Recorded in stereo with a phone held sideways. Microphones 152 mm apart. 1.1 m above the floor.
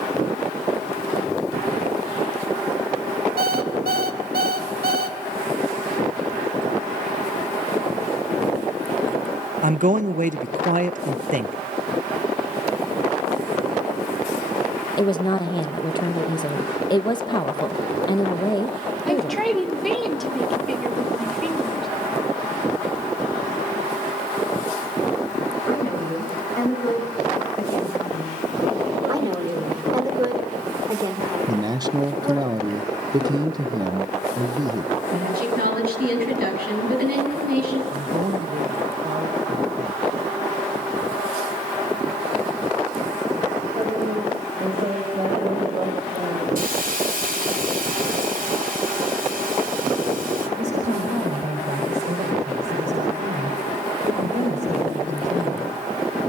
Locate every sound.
3.4 s an alarm clock: 85° right, 1.9 m
9.6 s a man speaking: 60° right (ahead or behind), 0.7 m
15.0 s a woman speaking: 30° left (ahead or behind), 1.3 m
19.1 s a man speaking: centre (ahead or behind), 3 m
25.7 s a woman speaking: 15° left (ahead or behind), 7 m
29.1 s a woman speaking: 25° right (ahead or behind), 3 m
31.5 s a man speaking: 25° right (ahead or behind), 1.0 m
35.1 s a woman speaking: 80° right, 8.5 m
37.9 s a man speaking: 55° right (ahead or behind), 1.4 m
43.8 s a woman speaking: 35° right (ahead or behind), 5.5 m
46.5 s a hiss: 65° right (ahead or behind), 3.5 m
50.6 s a woman speaking: 70° right (ahead or behind), 5 m